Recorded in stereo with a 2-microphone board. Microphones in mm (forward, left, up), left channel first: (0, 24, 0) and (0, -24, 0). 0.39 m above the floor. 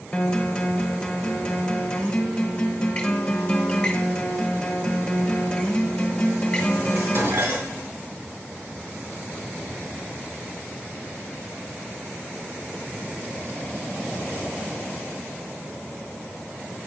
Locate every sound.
0.1 s a guitar: 20° left (ahead or behind), 1.1 m
7.0 s dishes clattering: 60° right (ahead or behind), 2 m